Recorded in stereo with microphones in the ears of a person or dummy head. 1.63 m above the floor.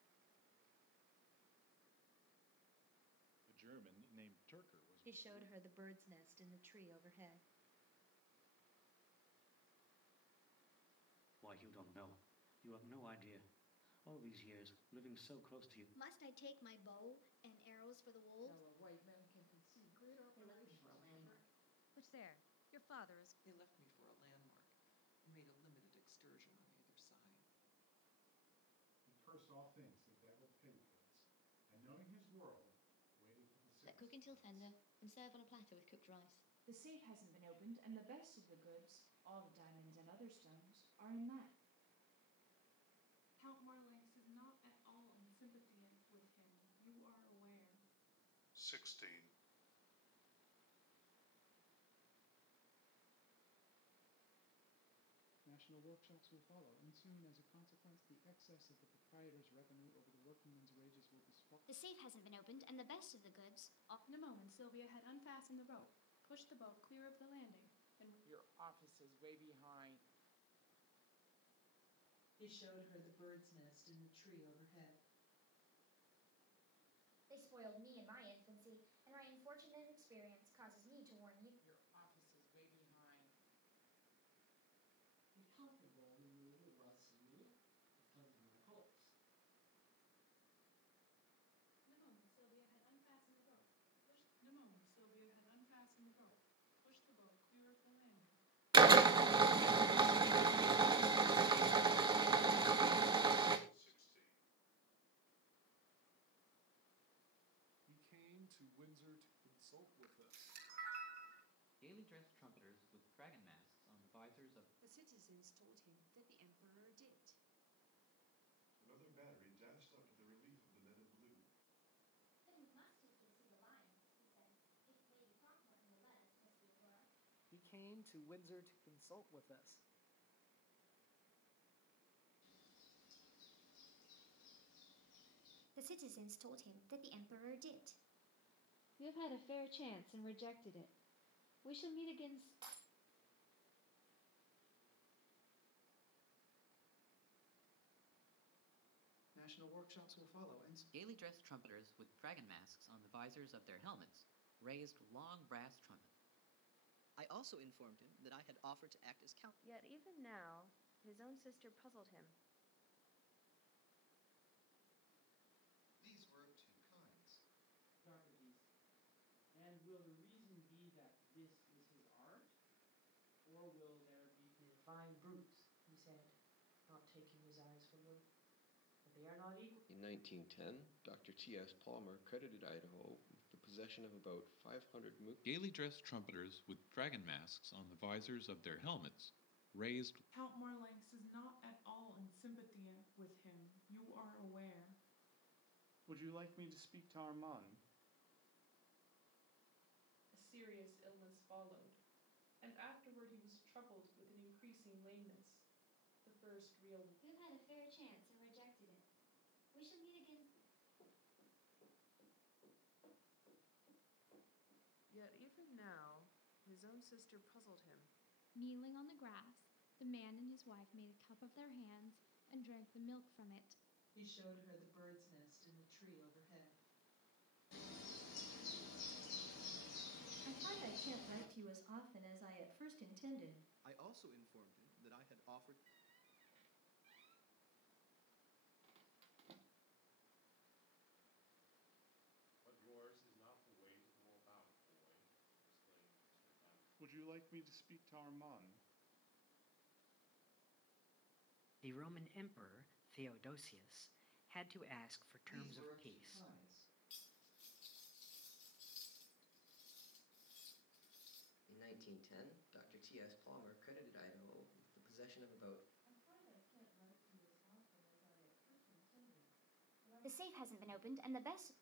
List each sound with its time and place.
3.5 s a man speaking: 60° right (ahead or behind), 1.2 m; by 5.6 s 55° left (ahead or behind), 1.5 m
5.0 s a woman speaking: 15° right (ahead or behind), 1.3 m
11.4 s a man speaking: 5° left (ahead or behind), 1.8 m
15.9 s a woman speaking: 55° left (ahead or behind), 1.3 m
18.4 s a woman speaking: 80° left, 1.6 m
20.4 s a woman speaking: 15° left (ahead or behind), 9 m
22.0 s a woman speaking: 75° left (ahead or behind), 0.5 m
23.4 s a woman speaking: 55° left (ahead or behind), 1.9 m
29.1 s a man speaking: 30° right (ahead or behind), 8.5 m
33.9 s a woman speaking: 35° left (ahead or behind), 1.5 m
36.7 s a woman speaking: 50° right (ahead or behind), 1.8 m
43.4 s a woman speaking: 90° left, 7 m
48.5 s a man speaking: 25° left (ahead or behind), 1.0 m
55.5 s a man speaking: 40° left (ahead or behind), 1.1 m
61.7 s a woman speaking: 65° left (ahead or behind), 1.2 m
64.1 s a woman speaking: 70° left (ahead or behind), 1.5 m
68.2 s a woman speaking: 20° right (ahead or behind), 0.9 m
72.4 s a woman speaking: 35° left (ahead or behind), 5.5 m
77.3 s a woman speaking: 10° right (ahead or behind), 3.5 m
81.6 s a woman speaking: 80° left, 5.5 m
85.3 s a man speaking: 25° right (ahead or behind), 8.5 m
91.8 s a woman speaking: 60° left (ahead or behind), 3.5 m
94.4 s a woman speaking: 80° left, 4.5 m
98.7 s a drill: 15° right (ahead or behind), 1.0 m
103.7 s a man speaking: 55° left (ahead or behind), 2.5 m
107.9 s a man speaking: 65° right (ahead or behind), 1.3 m
110.0 s a camera shutter: 45° right (ahead or behind), 3.5 m
111.8 s a man speaking: 10° left (ahead or behind), 1.4 m
114.8 s a woman speaking: 70° right (ahead or behind), 1.7 m
118.8 s a man speaking: 25° right (ahead or behind), 6.5 m
122.5 s a woman speaking: 35° left (ahead or behind), 6.5 m
127.5 s a man speaking: 20° left (ahead or behind), 0.8 m
132.4 s a bird: 70° left (ahead or behind), 5.5 m
135.8 s a woman speaking: 75° right (ahead or behind), 1.5 m
139.0 s a woman speaking: 25° left (ahead or behind), 0.9 m
142.6 s breaking glass: 20° right (ahead or behind), 7 m
149.3 s a man speaking: 90° left, 2.5 m
150.9 s a man speaking: 75° right (ahead or behind), 0.9 m
157.2 s a man speaking: 85° right, 0.5 m
159.6 s a woman speaking: 5° left (ahead or behind), 0.6 m
166.0 s a man speaking: 65° left (ahead or behind), 6.5 m
168.0 s a man speaking: 45° left (ahead or behind), 5 m
174.6 s a woman speaking: 15° right (ahead or behind), 5 m
179.9 s a man speaking: 30° left (ahead or behind), 1.1 m
185.4 s a man speaking: 45° left (ahead or behind), 0.7 m
190.3 s a woman speaking: 65° left (ahead or behind), 1.6 m
196.1 s a man speaking: 20° right (ahead or behind), 1.1 m
200.3 s a woman speaking: 25° right (ahead or behind), 6.5 m
207.2 s a woman speaking: 35° left (ahead or behind), 6.5 m
210.6 s running footsteps: 45° left (ahead or behind), 6 m; by 214.8 s 25° left (ahead or behind), 10.5 m
215.1 s a woman speaking: 65° left (ahead or behind), 1.0 m
218.6 s a woman speaking: 60° left (ahead or behind), 0.7 m
224.2 s a woman speaking: 25° left (ahead or behind), 8.5 m
227.7 s a bird: 70° left (ahead or behind), 7 m
230.4 s a woman speaking: 40° right (ahead or behind), 1.9 m
233.8 s a man speaking: 50° right (ahead or behind), 0.7 m
235.9 s a squeak: 40° right (ahead or behind), 1.0 m
242.7 s a man speaking: 30° left (ahead or behind), 4 m
247.0 s a man speaking: 20° right (ahead or behind), 1.1 m
251.8 s a man speaking: 10° left (ahead or behind), 0.7 m
255.5 s a man speaking: 20° right (ahead or behind), 6 m
257.1 s cutlery clinking: 35° left (ahead or behind), 2.5 m
261.7 s a man speaking: 85° left, 2.5 m
266.1 s a woman speaking: 5° left (ahead or behind), 8 m
270.2 s a woman speaking: 10° right (ahead or behind), 1.0 m